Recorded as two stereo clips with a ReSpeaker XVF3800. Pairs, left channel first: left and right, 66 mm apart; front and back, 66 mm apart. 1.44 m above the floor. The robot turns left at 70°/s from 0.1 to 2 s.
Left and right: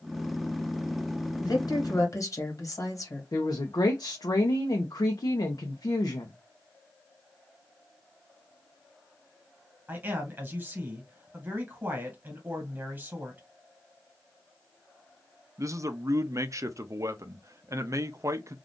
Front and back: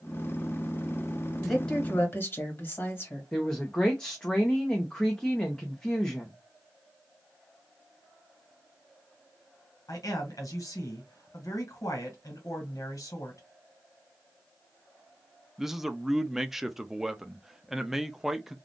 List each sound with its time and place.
1.4 s a woman speaking: 95° left, 1.4 m; by 3.2 s 50° left, 1.4 m
3.3 s a woman speaking: 75° left, 0.6 m
9.9 s a man speaking: 30° right, 1.4 m
15.6 s a man speaking: 95° right, 0.5 m